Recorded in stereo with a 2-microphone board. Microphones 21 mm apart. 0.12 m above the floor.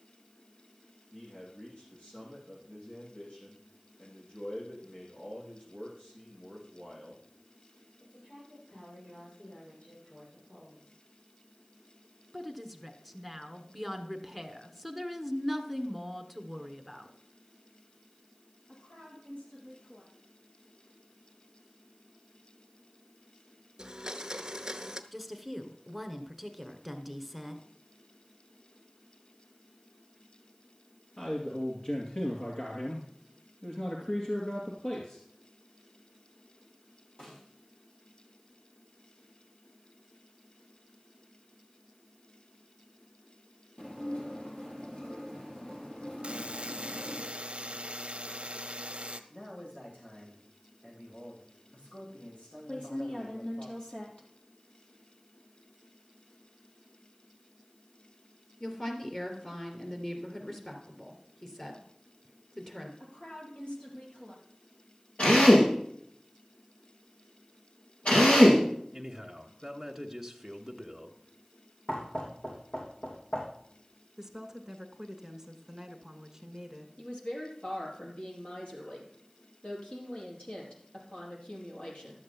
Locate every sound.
1.1 s a man speaking: 75° left (ahead or behind), 8 m
8.0 s a woman speaking: 75° left (ahead or behind), 7.5 m
12.3 s a woman speaking: centre (ahead or behind), 1.1 m
18.7 s a woman speaking: 75° left (ahead or behind), 7 m
23.8 s a blender: 30° right (ahead or behind), 0.9 m
25.1 s a woman speaking: centre (ahead or behind), 1.2 m
31.2 s a man speaking: 50° left (ahead or behind), 2 m
37.2 s a snare drum: 55° left (ahead or behind), 6.5 m
43.8 s dishes clattering: 60° left (ahead or behind), 3.5 m
46.2 s a buzzer: 60° right (ahead or behind), 0.8 m
49.3 s a man speaking: 75° left (ahead or behind), 7.5 m
52.7 s a woman speaking: 45° left (ahead or behind), 3.5 m
58.6 s a woman speaking: 25° left (ahead or behind), 3 m
63.0 s a woman speaking: 65° left (ahead or behind), 3.5 m
65.2 s a drill: 70° left (ahead or behind), 5.5 m
68.9 s a man speaking: 5° right (ahead or behind), 1.1 m
71.9 s knocking: 70° left (ahead or behind), 3 m
74.2 s a woman speaking: 20° right (ahead or behind), 1.1 m
77.0 s a woman speaking: 60° left (ahead or behind), 4 m